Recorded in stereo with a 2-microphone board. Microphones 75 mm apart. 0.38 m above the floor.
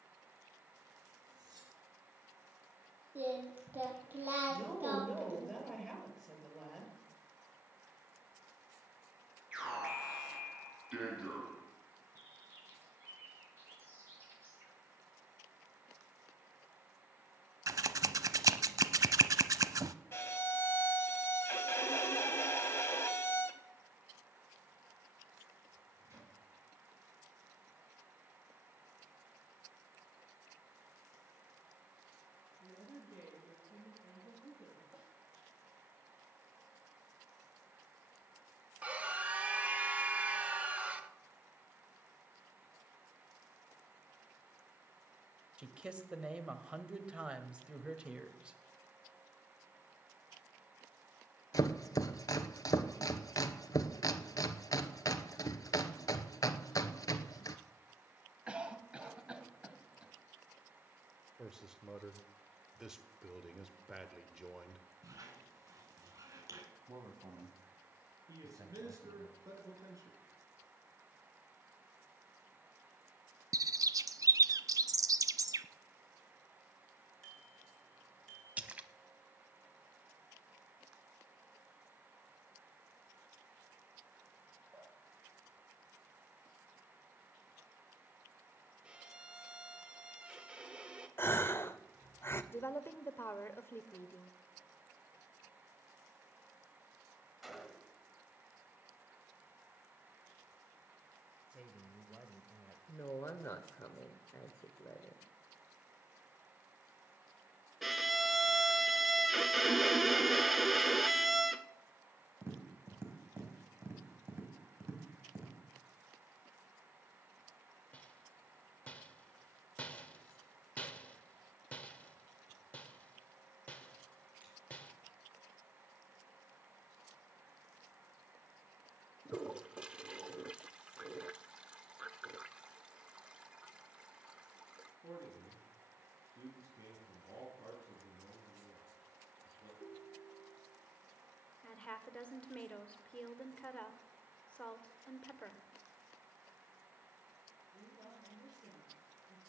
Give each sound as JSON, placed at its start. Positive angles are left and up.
{"t": 1.3, "sound": "cutlery clinking", "side_deg": -80, "distance_m": 6.0}
{"t": 3.1, "sound": "singing", "side_deg": -30, "distance_m": 3.5}
{"t": 4.5, "sound": "a woman speaking", "side_deg": -10, "distance_m": 6.5}
{"t": 9.5, "sound": "an alarm", "side_deg": -15, "distance_m": 5.0}
{"t": 12.2, "sound": "a bird", "side_deg": -35, "distance_m": 8.0}
{"t": 17.7, "sound": "scissors", "side_deg": -55, "distance_m": 0.5}
{"t": 20.1, "sound": "a violin", "side_deg": 35, "distance_m": 1.2}
{"t": 25.7, "sound": "a microwave", "side_deg": -45, "distance_m": 6.0}
{"t": 32.6, "sound": "a woman speaking", "side_deg": -35, "distance_m": 9.0}
{"t": 34.9, "sound": "a snare drum", "side_deg": -15, "distance_m": 9.5}
{"t": 38.8, "sound": "a scream", "side_deg": -20, "distance_m": 1.1}
{"t": 45.6, "sound": "a man speaking", "side_deg": -15, "distance_m": 1.3}
{"t": 51.5, "sound": "chopping", "side_deg": 55, "distance_m": 1.0}
{"t": 58.5, "sound": "a cough", "side_deg": -15, "distance_m": 1.8}
{"t": 61.4, "sound": "a man speaking", "side_deg": -10, "distance_m": 0.9}
{"t": 65.0, "sound": "a squeak", "side_deg": -50, "distance_m": 2.5}
{"t": 66.8, "sound": "a man speaking", "side_deg": -55, "distance_m": 2.5}
{"t": 68.3, "sound": "a man speaking", "side_deg": -50, "distance_m": 5.0}
{"t": 73.5, "sound": "a bird", "side_deg": -55, "distance_m": 0.5}
{"t": 77.2, "sound": "a bicycle bell", "side_deg": 10, "distance_m": 5.0}
{"t": 78.6, "sound": "a splash", "side_deg": -20, "distance_m": 1.0}
{"t": 84.7, "sound": "dripping", "side_deg": -40, "distance_m": 2.5}
{"t": 88.8, "sound": "a violin", "side_deg": -15, "distance_m": 1.1}
{"t": 91.2, "sound": "a gasp", "side_deg": 35, "distance_m": 0.7}
{"t": 92.5, "sound": "a woman speaking", "side_deg": 35, "distance_m": 0.9}
{"t": 97.4, "sound": "a gunshot", "side_deg": 0, "distance_m": 1.3}
{"t": 101.5, "sound": "a man speaking", "side_deg": -15, "distance_m": 1.1}
{"t": 102.9, "sound": "a woman speaking", "side_deg": 30, "distance_m": 1.0}
{"t": 107.8, "sound": "a violin", "side_deg": 0, "distance_m": 0.7}
{"t": 112.4, "sound": "tapping", "side_deg": -35, "distance_m": 3.0}
{"t": 117.9, "sound": "a rattle", "side_deg": 20, "distance_m": 1.0}
{"t": 124.4, "sound": "scissors", "side_deg": -20, "distance_m": 5.5}
{"t": 129.2, "sound": "a toilet flushing", "side_deg": -15, "distance_m": 0.5}
{"t": 135.0, "sound": "a man speaking", "side_deg": -40, "distance_m": 4.0}
{"t": 139.8, "sound": "a ringtone", "side_deg": -30, "distance_m": 1.1}
{"t": 141.6, "sound": "a woman speaking", "side_deg": 20, "distance_m": 1.4}
{"t": 147.7, "sound": "a woman speaking", "side_deg": -75, "distance_m": 6.0}